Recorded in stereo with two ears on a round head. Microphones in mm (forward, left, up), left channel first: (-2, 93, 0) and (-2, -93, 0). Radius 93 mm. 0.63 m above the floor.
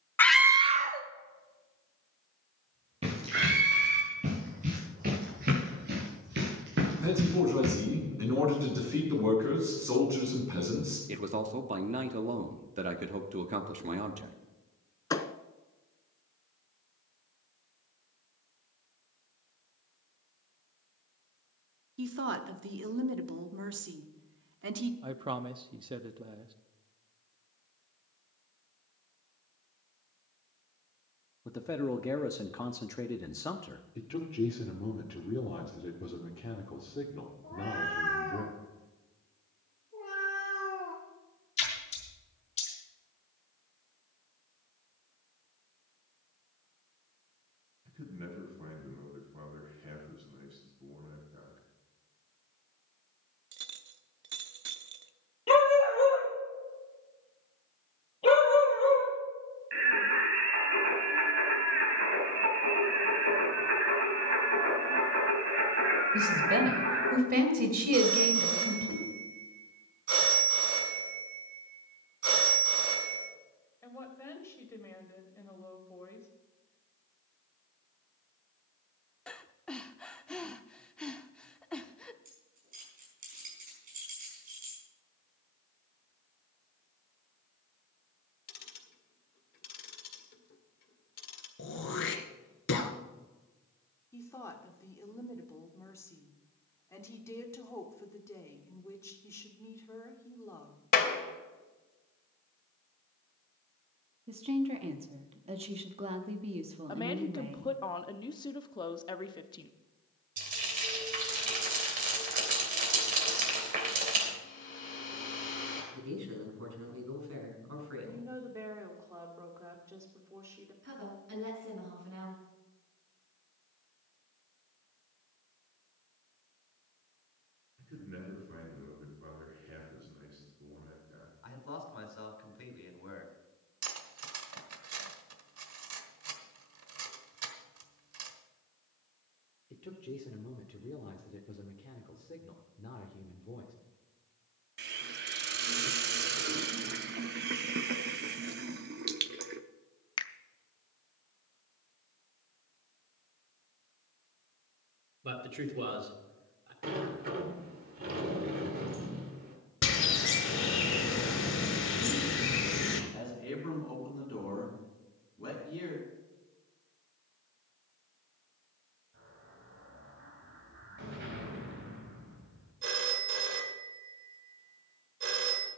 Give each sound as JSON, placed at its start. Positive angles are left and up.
{"t": 0.2, "sound": "a scream", "side_deg": 10, "distance_m": 0.5}
{"t": 3.0, "sound": "running footsteps", "side_deg": -30, "distance_m": 6.0}
{"t": 6.9, "sound": "a man speaking", "side_deg": -15, "distance_m": 6.5}
{"t": 11.1, "sound": "a man speaking", "side_deg": -35, "distance_m": 0.9}
{"t": 15.1, "sound": "a thud", "side_deg": 15, "distance_m": 0.7}
{"t": 22.0, "sound": "a woman speaking", "side_deg": -60, "distance_m": 1.1}
{"t": 25.0, "sound": "a man speaking", "side_deg": -25, "distance_m": 0.7}
{"t": 31.4, "sound": "a man speaking", "side_deg": 15, "distance_m": 0.6}
{"t": 34.0, "sound": "a man speaking", "side_deg": 30, "distance_m": 1.8}
{"t": 37.4, "sound": "a cat meowing", "side_deg": 35, "distance_m": 4.5}
{"t": 41.6, "sound": "a splash", "side_deg": 35, "distance_m": 5.0}
{"t": 47.9, "sound": "a man speaking", "side_deg": -30, "distance_m": 3.5}
{"t": 53.5, "sound": "a clink", "side_deg": -55, "distance_m": 0.8}
{"t": 55.5, "sound": "a dog barking", "side_deg": 30, "distance_m": 5.0}
{"t": 59.7, "sound": "singing", "side_deg": -70, "distance_m": 4.5}
{"t": 66.1, "sound": "a woman speaking", "side_deg": -45, "distance_m": 2.5}
{"t": 67.9, "sound": "a phone ringing", "side_deg": -70, "distance_m": 4.0}
{"t": 73.8, "sound": "a woman speaking", "side_deg": 15, "distance_m": 2.5}
{"t": 79.3, "sound": "breathing", "side_deg": 5, "distance_m": 0.7}
{"t": 82.2, "sound": "keys jangling", "side_deg": -45, "distance_m": 5.0}
{"t": 88.5, "sound": "ticking", "side_deg": 45, "distance_m": 1.8}
{"t": 91.6, "sound": "throat clearing", "side_deg": 65, "distance_m": 2.0}
{"t": 94.1, "sound": "a woman speaking", "side_deg": 15, "distance_m": 1.8}
{"t": 100.9, "sound": "a clap", "side_deg": 45, "distance_m": 3.0}
{"t": 104.3, "sound": "a woman speaking", "side_deg": -30, "distance_m": 1.1}
{"t": 106.9, "sound": "a woman speaking", "side_deg": 20, "distance_m": 0.8}
{"t": 110.4, "sound": "frying", "side_deg": -40, "distance_m": 3.5}
{"t": 114.4, "sound": "a hair dryer", "side_deg": 40, "distance_m": 5.5}
{"t": 115.9, "sound": "a man speaking", "side_deg": -70, "distance_m": 5.0}
{"t": 118.0, "sound": "a woman speaking", "side_deg": -15, "distance_m": 1.7}
{"t": 120.8, "sound": "a woman speaking", "side_deg": -55, "distance_m": 5.5}
{"t": 127.8, "sound": "a man speaking", "side_deg": -60, "distance_m": 5.5}
{"t": 131.4, "sound": "a man speaking", "side_deg": 65, "distance_m": 3.0}
{"t": 133.8, "sound": "cutlery clinking", "side_deg": -80, "distance_m": 1.4}
{"t": 139.7, "sound": "a man speaking", "side_deg": 40, "distance_m": 1.4}
{"t": 144.8, "sound": "a hiss", "side_deg": -50, "distance_m": 0.7}
{"t": 150.2, "sound": "a finger snap", "side_deg": 20, "distance_m": 0.5}
{"t": 155.2, "sound": "a man speaking", "side_deg": -50, "distance_m": 1.9}
{"t": 156.8, "sound": "a sliding door", "side_deg": -45, "distance_m": 2.0}
{"t": 159.8, "sound": "a bird", "side_deg": 65, "distance_m": 3.0}
{"t": 163.1, "sound": "a man speaking", "side_deg": 25, "distance_m": 7.0}
{"t": 169.1, "sound": "an explosion", "side_deg": -55, "distance_m": 4.5}
{"t": 172.8, "sound": "a phone ringing", "side_deg": -65, "distance_m": 1.9}